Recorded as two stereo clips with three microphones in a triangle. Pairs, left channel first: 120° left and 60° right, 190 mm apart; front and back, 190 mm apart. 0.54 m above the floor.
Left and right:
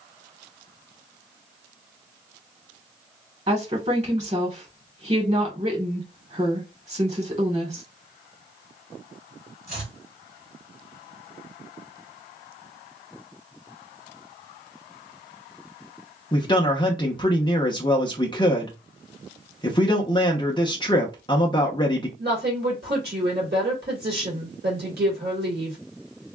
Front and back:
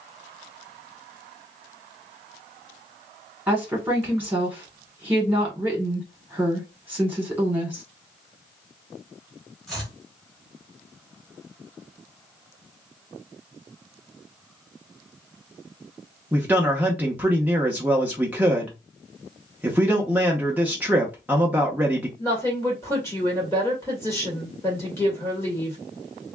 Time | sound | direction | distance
3.5 | a woman speaking | 105° right | 1.7 m
9.7 | chopping | 90° right | 2 m
16.3 | a man speaking | 110° left | 0.6 m
22.2 | a woman speaking | 75° right | 2 m